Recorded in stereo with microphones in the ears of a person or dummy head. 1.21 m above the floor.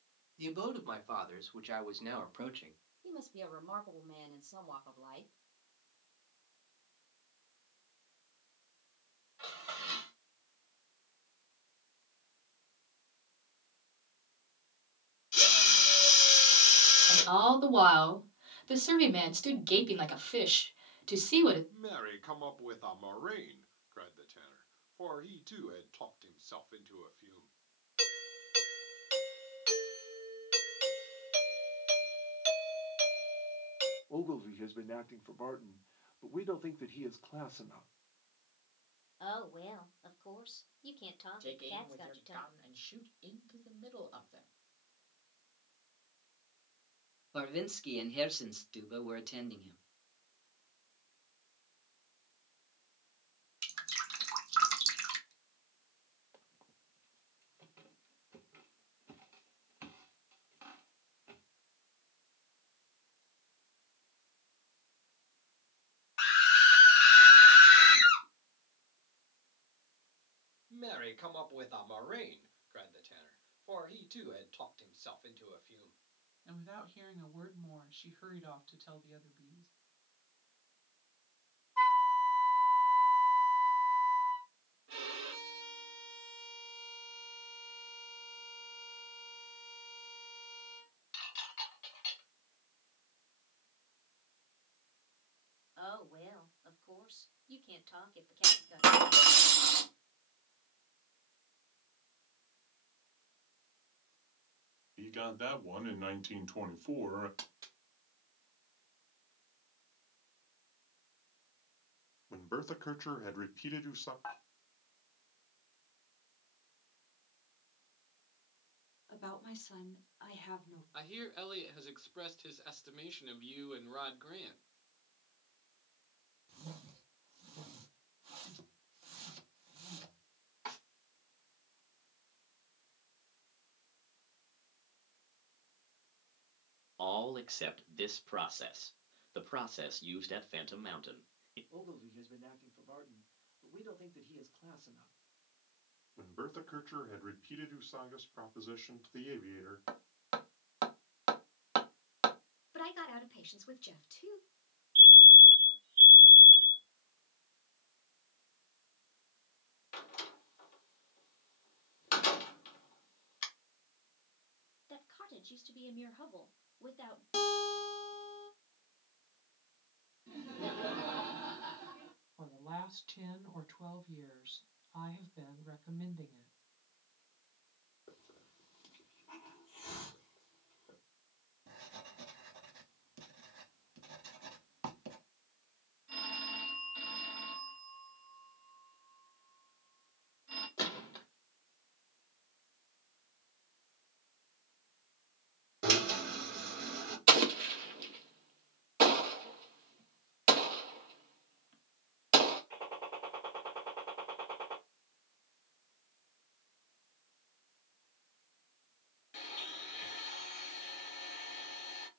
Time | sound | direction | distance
0.4 | a man speaking | 85° right | 1.2 m
3.0 | a woman speaking | 65° right (ahead or behind) | 0.8 m
9.4 | dishes clattering | 15° right (ahead or behind) | 1.4 m
15.3 | a drill | 40° left (ahead or behind) | 1.1 m
17.1 | a woman speaking | 30° right (ahead or behind) | 1.2 m
21.7 | a man speaking | 70° right (ahead or behind) | 0.6 m
28.0 | a doorbell | 5° right (ahead or behind) | 1.2 m
34.1 | a man speaking | 15° left (ahead or behind) | 0.6 m
39.2 | a woman speaking | 20° left (ahead or behind) | 0.5 m
41.4 | a man speaking | 45° right (ahead or behind) | 1.2 m
47.3 | a man speaking | centre (ahead or behind) | 0.7 m
53.6 | dripping | 85° right | 1.2 m
56.3 | a squeak | 10° right (ahead or behind) | 0.6 m
66.2 | a scream | 50° left (ahead or behind) | 0.5 m
70.7 | a man speaking | 40° right (ahead or behind) | 1.0 m
76.5 | a woman speaking | 15° right (ahead or behind) | 1.3 m
81.8 | a flute | 5° left (ahead or behind) | 0.7 m
84.9 | a violin | 60° right (ahead or behind) | 1.0 m
91.1 | dishes clattering | 60° left (ahead or behind) | 1.0 m
95.8 | a woman speaking | 65° right (ahead or behind) | 1.1 m
98.4 | a clunk | 65° right (ahead or behind) | 0.6 m
105.0 | a man speaking | 40° right (ahead or behind) | 0.9 m
107.4 | crumpling | 15° right (ahead or behind) | 0.8 m
112.3 | a man speaking | 15° left (ahead or behind) | 0.5 m
114.2 | dishes clattering | 15° left (ahead or behind) | 0.7 m
119.1 | a woman speaking | 55° left (ahead or behind) | 0.9 m
120.9 | a man speaking | centre (ahead or behind) | 0.8 m
126.5 | a whoosh | 35° right (ahead or behind) | 0.6 m
130.7 | a drawer | 40° right (ahead or behind) | 1.1 m
137.0 | a man speaking | 55° right (ahead or behind) | 0.5 m
141.7 | a man speaking | 35° right (ahead or behind) | 1.0 m
146.2 | a man speaking | 15° right (ahead or behind) | 0.9 m
149.9 | hammering | 60° right (ahead or behind) | 0.7 m
152.7 | a woman speaking | 65° left (ahead or behind) | 0.7 m
154.9 | a fire alarm | 40° right (ahead or behind) | 1.6 m
159.9 | a door slam | 50° left (ahead or behind) | 0.8 m
164.9 | a woman speaking | 15° left (ahead or behind) | 0.6 m
167.3 | a guitar | 35° left (ahead or behind) | 0.7 m
170.3 | laughter | 15° right (ahead or behind) | 0.9 m
172.4 | a woman speaking | 15° right (ahead or behind) | 1.4 m
178.1 | a hiss | 30° left (ahead or behind) | 0.8 m
181.7 | writing | 60° right (ahead or behind) | 0.9 m
186.1 | a phone ringing | 75° right (ahead or behind) | 1.4 m
190.8 | a gunshot | 20° left (ahead or behind) | 0.8 m
195.8 | a drill | 50° right (ahead or behind) | 1.1 m
197.3 | an explosion | 45° right (ahead or behind) | 0.9 m
202.7 | a gunshot | 15° right (ahead or behind) | 1.2 m
209.3 | a blender | 30° left (ahead or behind) | 0.6 m